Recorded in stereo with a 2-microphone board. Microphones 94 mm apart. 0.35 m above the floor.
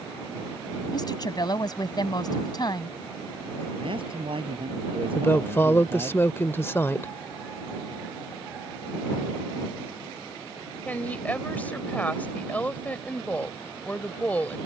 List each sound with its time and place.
0.9 s a woman speaking: 45° left (ahead or behind)
3.8 s a man speaking: 60° right (ahead or behind)
5.2 s a woman speaking: 25° left (ahead or behind)
10.8 s a woman speaking: 15° left (ahead or behind)